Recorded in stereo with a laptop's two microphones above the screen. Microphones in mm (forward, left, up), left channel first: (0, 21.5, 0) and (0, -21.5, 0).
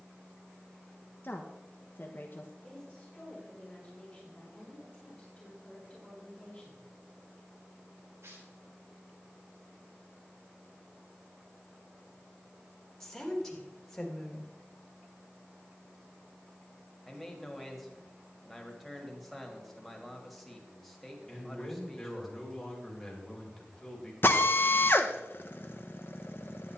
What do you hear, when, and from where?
1.2 s a woman speaking: 45° left (ahead or behind), 1.0 m
2.6 s a woman speaking: 10° left (ahead or behind), 4.5 m
8.2 s tearing paper: 75° right (ahead or behind), 3.5 m
13.0 s a woman speaking: 10° left (ahead or behind), 3 m
17.1 s a man speaking: centre (ahead or behind), 1.6 m
21.3 s a man speaking: 5° left (ahead or behind), 4 m
24.2 s a drill: 55° left (ahead or behind), 0.9 m